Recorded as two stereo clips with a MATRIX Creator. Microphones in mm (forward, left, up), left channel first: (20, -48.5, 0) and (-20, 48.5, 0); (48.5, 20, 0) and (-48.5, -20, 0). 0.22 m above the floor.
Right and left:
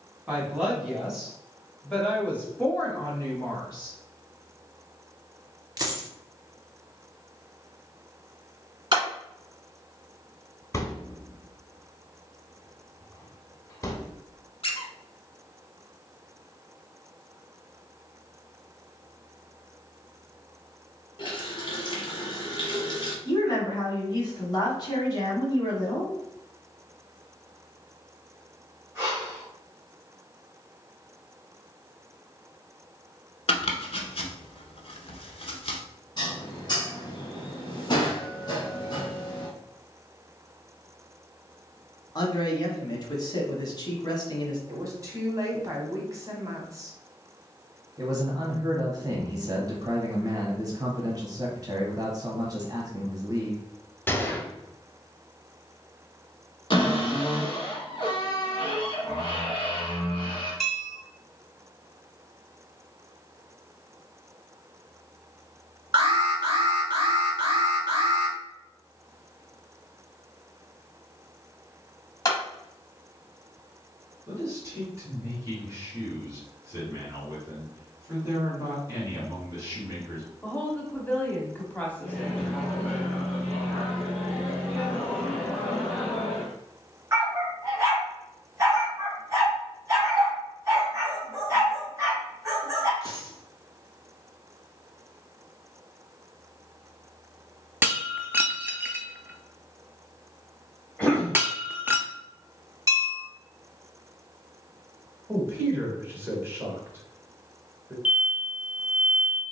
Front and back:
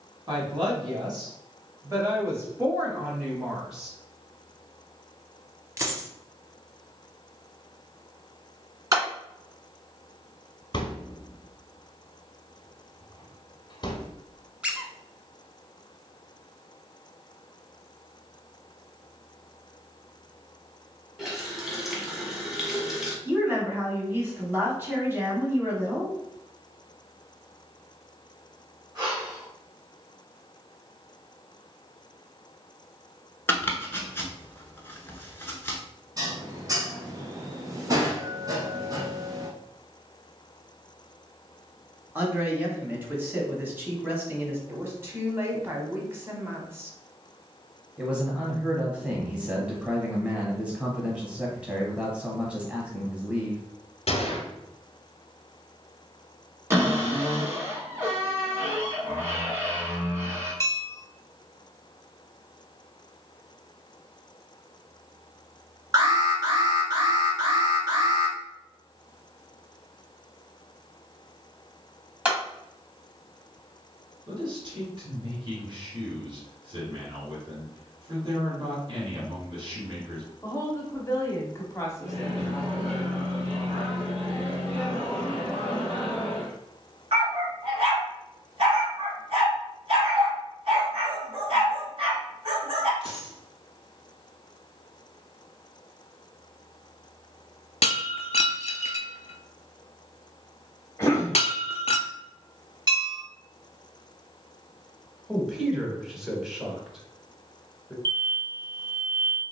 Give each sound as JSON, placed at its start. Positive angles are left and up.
{"t": 0.3, "sound": "a woman speaking", "azimuth_deg": -175, "distance_m": 1.8}
{"t": 5.8, "sound": "a dropped coin", "azimuth_deg": 150, "distance_m": 0.7}
{"t": 8.9, "sound": "a clap", "azimuth_deg": 150, "distance_m": 1.9}
{"t": 10.7, "sound": "a thud", "azimuth_deg": -15, "distance_m": 0.8}
{"t": 14.6, "sound": "a squeak", "azimuth_deg": -80, "distance_m": 0.7}
{"t": 21.2, "sound": "a running tap", "azimuth_deg": -70, "distance_m": 1.2}
{"t": 23.2, "sound": "a woman speaking", "azimuth_deg": -95, "distance_m": 1.5}
{"t": 28.9, "sound": "breathing", "azimuth_deg": 170, "distance_m": 2.0}
{"t": 33.5, "sound": "chopping", "azimuth_deg": -45, "distance_m": 0.7}
{"t": 36.2, "sound": "dishes clattering", "azimuth_deg": -105, "distance_m": 1.2}
{"t": 42.1, "sound": "a man speaking", "azimuth_deg": -95, "distance_m": 1.3}
{"t": 44.7, "sound": "a woman speaking", "azimuth_deg": 150, "distance_m": 1.1}
{"t": 48.0, "sound": "a man speaking", "azimuth_deg": 130, "distance_m": 1.1}
{"t": 54.1, "sound": "a gunshot", "azimuth_deg": 5, "distance_m": 0.8}
{"t": 56.7, "sound": "a cupboard door", "azimuth_deg": -95, "distance_m": 1.7}
{"t": 60.6, "sound": "a bell", "azimuth_deg": 20, "distance_m": 1.3}
{"t": 65.9, "sound": "an alarm", "azimuth_deg": 155, "distance_m": 1.9}
{"t": 72.2, "sound": "a clap", "azimuth_deg": -90, "distance_m": 1.3}
{"t": 74.3, "sound": "a man speaking", "azimuth_deg": 170, "distance_m": 1.9}
{"t": 80.4, "sound": "a woman speaking", "azimuth_deg": -10, "distance_m": 1.1}
{"t": 82.0, "sound": "a microwave", "azimuth_deg": -145, "distance_m": 1.7}
{"t": 87.1, "sound": "a dog barking", "azimuth_deg": 170, "distance_m": 1.4}
{"t": 93.0, "sound": "a dropped coin", "azimuth_deg": -125, "distance_m": 1.5}
{"t": 97.8, "sound": "breaking glass", "azimuth_deg": 40, "distance_m": 0.5}
{"t": 101.0, "sound": "a cough", "azimuth_deg": -5, "distance_m": 1.3}
{"t": 102.9, "sound": "a bell", "azimuth_deg": 165, "distance_m": 1.8}
{"t": 105.3, "sound": "a man speaking", "azimuth_deg": 125, "distance_m": 1.0}
{"t": 108.0, "sound": "an explosion", "azimuth_deg": -175, "distance_m": 0.8}